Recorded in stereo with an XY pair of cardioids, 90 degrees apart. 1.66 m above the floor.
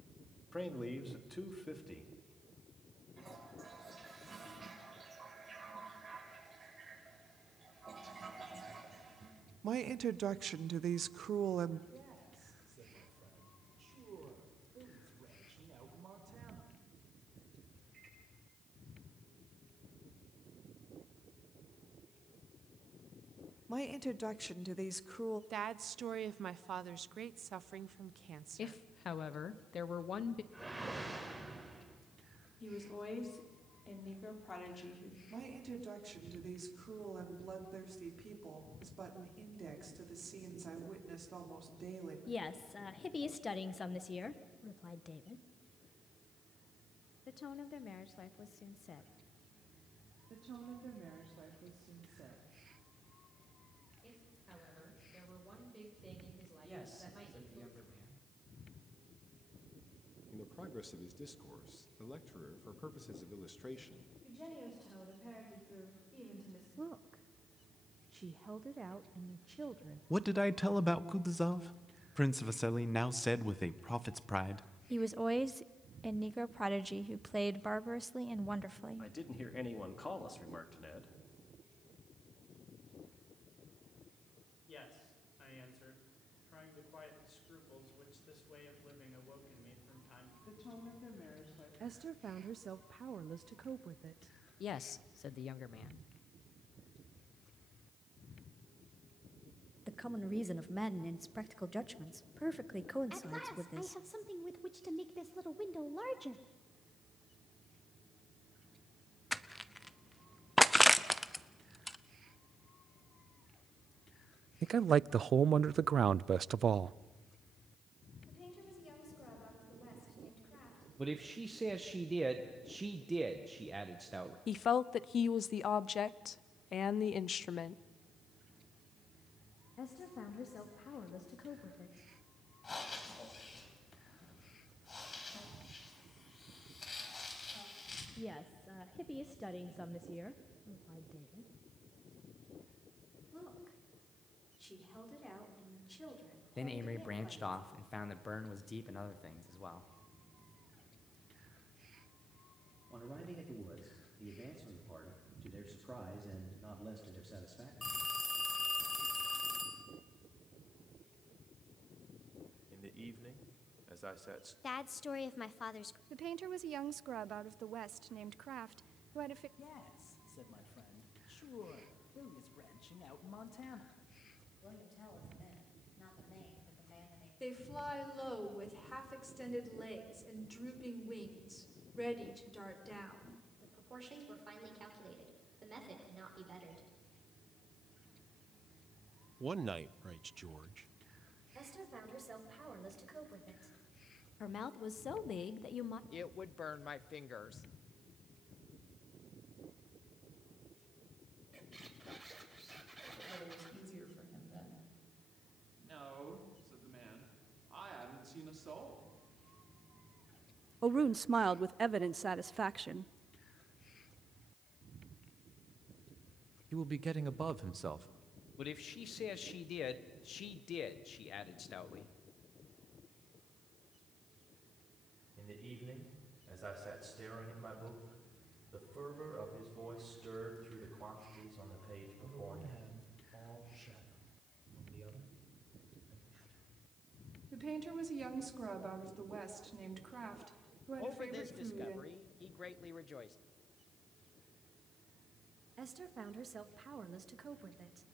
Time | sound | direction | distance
0.5 | a man speaking | 20° left | 3.5 m
3.2 | a toilet flushing | 35° right | 7 m
9.6 | a woman speaking | 65° right | 1.0 m
11.9 | a man speaking | 60° right | 5.5 m
17.9 | a microwave | 60° right | 8 m
23.7 | a woman speaking | 5° left | 1.1 m
25.5 | a woman speaking | 60° right | 1.0 m
28.6 | a woman speaking | 60° left | 1.1 m
30.5 | a whoosh | 10° right | 5.5 m
32.6 | a woman speaking | 35° left | 5 m
35.3 | a woman speaking | 45° right | 5 m
42.3 | a woman speaking | 35° left | 1.8 m
47.3 | a woman speaking | 60° left | 1.3 m
50.3 | a woman speaking | 60° right | 3.5 m
54.0 | a woman speaking | 5° right | 7.5 m
56.6 | a man speaking | straight ahead | 9 m
60.3 | a man speaking | 15° left | 2.0 m
64.2 | a woman speaking | 15° left | 5.5 m
66.8 | a woman speaking | 25° right | 1.2 m
70.1 | a man speaking | 5° left | 1.1 m
74.9 | a woman speaking | 10° right | 1.0 m
79.0 | a man speaking | 30° left | 3 m
84.7 | a man speaking | 50° left | 6 m
90.5 | a woman speaking | 45° left | 3.5 m
91.8 | a woman speaking | 55° right | 0.8 m
94.6 | a man speaking | 70° left | 0.9 m
99.9 | a woman speaking | straight ahead | 1.6 m
103.1 | a man speaking | straight ahead | 1.1 m
109.3 | crushing | 5° left | 0.9 m
114.6 | a man speaking | 55° right | 0.5 m
118.3 | a woman speaking | 50° left | 6.5 m
121.0 | a man speaking | 20° right | 1.5 m
124.5 | a woman speaking | 60° left | 0.7 m
129.8 | a woman speaking | 60° left | 3 m
132.6 | breathing | 40° left | 4.5 m
138.2 | a woman speaking | 5° left | 1.4 m
143.3 | a woman speaking | 10° left | 6 m
146.6 | a man speaking | 35° left | 1.4 m
152.9 | a man speaking | 15° right | 4 m
157.8 | a phone ringing | 25° left | 3.5 m
162.7 | a man speaking | 15° right | 2 m
164.6 | a woman speaking | 45° left | 1.0 m
166.1 | a woman speaking | 70° right | 0.7 m
169.6 | a man speaking | 65° left | 2.5 m
174.6 | a woman speaking | 50° left | 8 m
177.4 | a woman speaking | 5° left | 5.5 m
183.6 | a woman speaking | 40° right | 6.5 m
189.4 | a man speaking | 35° right | 0.6 m
191.6 | a woman speaking | 35° right | 6.5 m
194.4 | a woman speaking | 60° left | 1.4 m
196.1 | a woman speaking | 55° left | 1.0 m
201.5 | a squeak | 20° right | 4 m
203.2 | a woman speaking | straight ahead | 8.5 m
205.8 | a man speaking | 45° right | 4.5 m
210.8 | a woman speaking | 40° right | 0.7 m
216.7 | a man speaking | 40° right | 1.2 m
218.6 | a man speaking | 70° left | 1.5 m
225.4 | a man speaking | 30° right | 8 m
232.2 | a man speaking | 40° right | 8 m
237.5 | a woman speaking | 40° right | 4.5 m
241.0 | a man speaking | 40° left | 1.3 m
245.8 | a woman speaking | 45° right | 2.5 m